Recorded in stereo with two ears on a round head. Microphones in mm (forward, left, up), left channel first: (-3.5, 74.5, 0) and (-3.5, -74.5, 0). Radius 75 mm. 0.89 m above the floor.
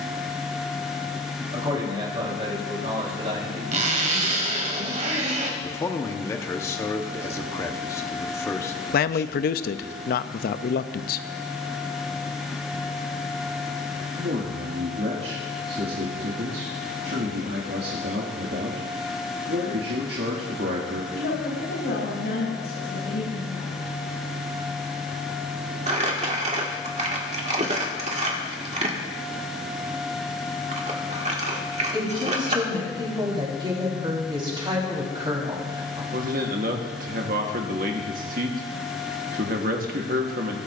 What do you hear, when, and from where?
1.5 s a man speaking: 25° right (ahead or behind), 4.5 m; by 3.6 s 45° right (ahead or behind), 4.5 m
3.7 s a zipper: 45° right (ahead or behind), 1.9 m
5.6 s a man speaking: 20° left (ahead or behind), 1.3 m
8.9 s a man speaking: 55° left (ahead or behind), 0.7 m
14.2 s a man speaking: 65° right (ahead or behind), 2 m
21.1 s a woman speaking: 80° left, 7.5 m
25.9 s crumpling: 45° right (ahead or behind), 2 m
31.9 s a woman speaking: 30° right (ahead or behind), 4.5 m
36.1 s a man speaking: 55° right (ahead or behind), 1.4 m